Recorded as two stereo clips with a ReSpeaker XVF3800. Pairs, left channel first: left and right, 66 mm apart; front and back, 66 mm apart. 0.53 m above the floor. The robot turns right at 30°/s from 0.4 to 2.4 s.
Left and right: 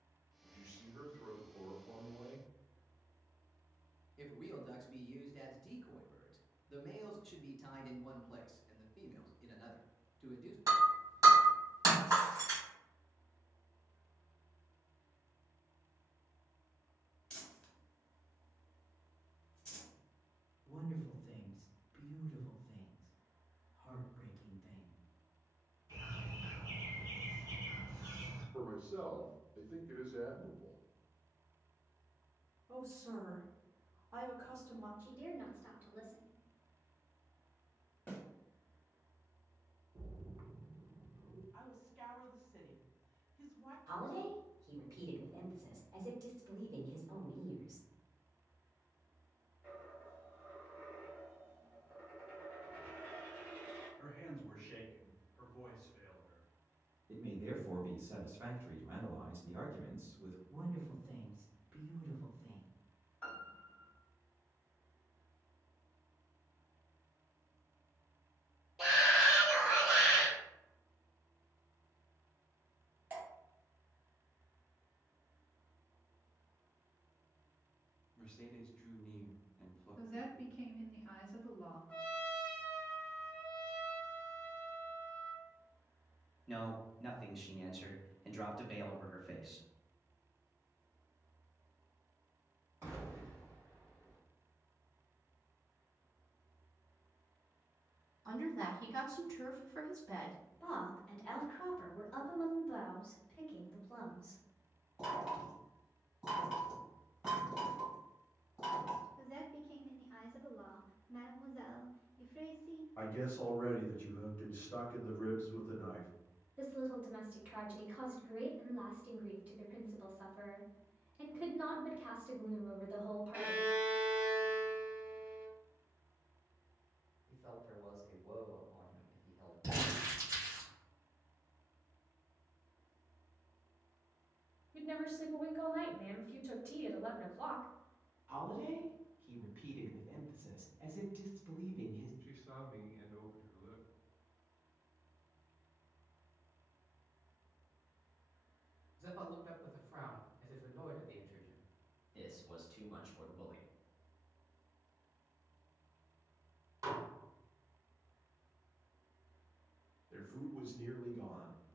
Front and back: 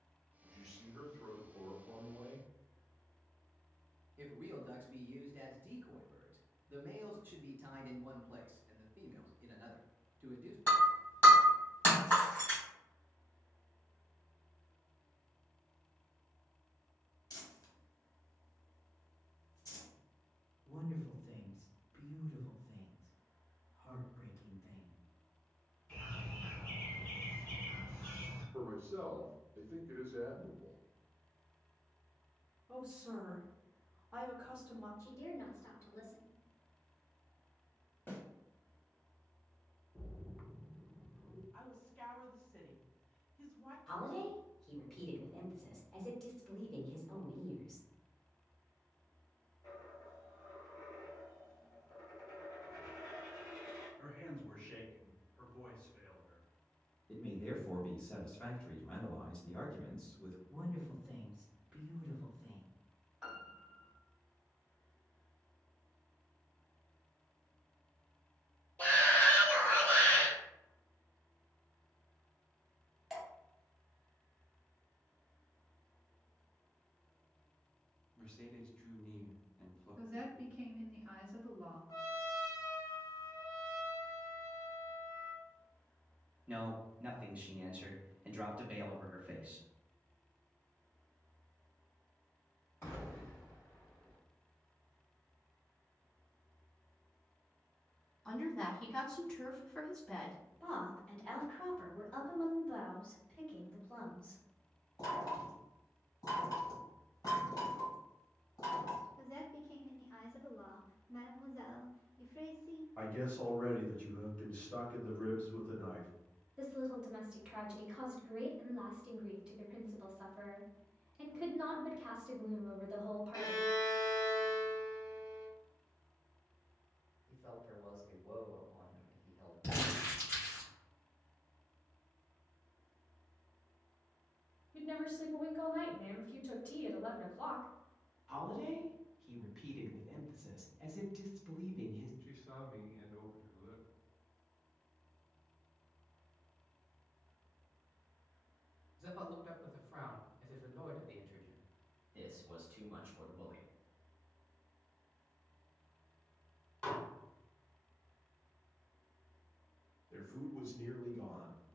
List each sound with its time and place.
0.4 s a man speaking: 110° right, 0.9 m; by 2.5 s 50° right, 0.9 m
4.2 s a man speaking: 175° left, 0.7 m
10.7 s breaking glass: 60° right, 1.9 m
17.3 s crumpling: 15° left, 0.9 m
20.6 s a man speaking: straight ahead, 1.8 m
25.9 s a bird: 65° right, 1.4 m
28.5 s a man speaking: 150° right, 0.9 m
32.7 s a woman speaking: 110° right, 1.1 m
35.0 s a woman speaking: 30° right, 1.5 m
38.1 s a snare drum: 35° left, 1.0 m
40.0 s a splash: 90° right, 0.6 m
41.5 s a woman speaking: 35° right, 1.1 m
43.9 s a woman speaking: 85° right, 1.2 m
49.6 s a dropped coin: 25° right, 1.7 m
54.0 s a man speaking: 20° left, 1.1 m
57.1 s a man speaking: 70° right, 0.7 m
60.5 s a man speaking: 110° right, 1.1 m
63.2 s a piano: 110° left, 1.3 m
68.8 s a shout: 10° right, 1.0 m
73.1 s dripping: 95° right, 0.8 m
78.2 s a man speaking: 40° left, 0.7 m
80.0 s a woman speaking: 155° left, 0.7 m
81.9 s a trumpet: 15° left, 0.5 m
86.5 s a man speaking: straight behind, 0.7 m
92.8 s an explosion: 45° right, 1.6 m
98.2 s a woman speaking: 75° right, 1.7 m
100.6 s a woman speaking: 40° left, 1.2 m
105.0 s knocking: 15° right, 1.9 m
109.2 s a woman speaking: 10° right, 1.4 m
113.0 s a man speaking: 50° left, 1.0 m
116.6 s a woman speaking: 120° right, 1.0 m
123.3 s a violin: 25° right, 0.7 m
127.3 s a man speaking: 60° right, 1.8 m
129.6 s crumpling: 50° right, 1.5 m
134.7 s a woman speaking: 55° right, 1.5 m
138.3 s a woman speaking: 105° right, 0.9 m
142.2 s a man speaking: 45° right, 1.5 m
149.0 s a man speaking: 100° right, 1.2 m
152.1 s a man speaking: 160° right, 1.3 m
156.8 s dishes clattering: 70° right, 1.4 m
160.1 s a man speaking: 35° right, 1.6 m